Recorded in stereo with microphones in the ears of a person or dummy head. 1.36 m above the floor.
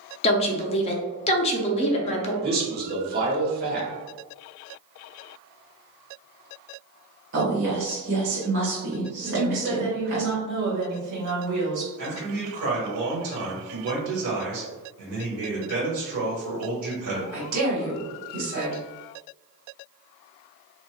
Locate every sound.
0.2 s a woman speaking: 35° left (ahead or behind), 0.5 m
2.4 s a man speaking: 40° right (ahead or behind), 0.9 m
7.3 s a woman speaking: 60° right (ahead or behind), 1.5 m
9.2 s a woman speaking: 55° right (ahead or behind), 1.1 m
12.0 s a man speaking: 70° right (ahead or behind), 1.4 m
17.3 s a woman speaking: 70° right (ahead or behind), 1.5 m